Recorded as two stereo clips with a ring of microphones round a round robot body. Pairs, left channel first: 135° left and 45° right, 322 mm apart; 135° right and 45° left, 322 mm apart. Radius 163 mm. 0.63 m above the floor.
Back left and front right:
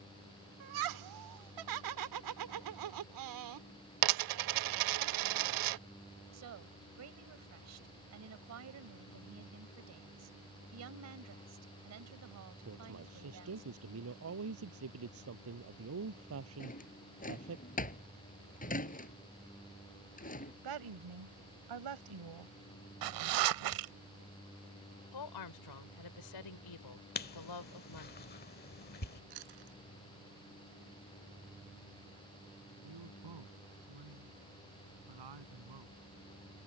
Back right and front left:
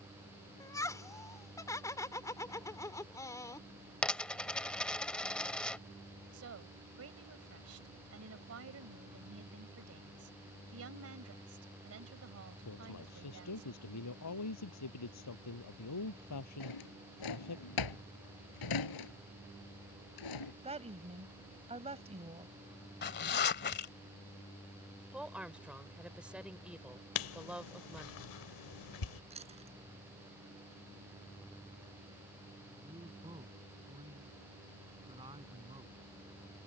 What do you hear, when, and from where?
0.6 s laughter: 55° right
4.0 s a dropped coin: 50° right
6.3 s a woman speaking: 5° right
12.7 s a man speaking: 95° right
16.6 s a drawer: 160° right
20.6 s a woman speaking: 25° right
23.0 s a zipper: 75° right
25.1 s a woman speaking: 130° left
27.1 s writing: 160° right
29.3 s chewing: 25° right
32.8 s a woman speaking: 30° right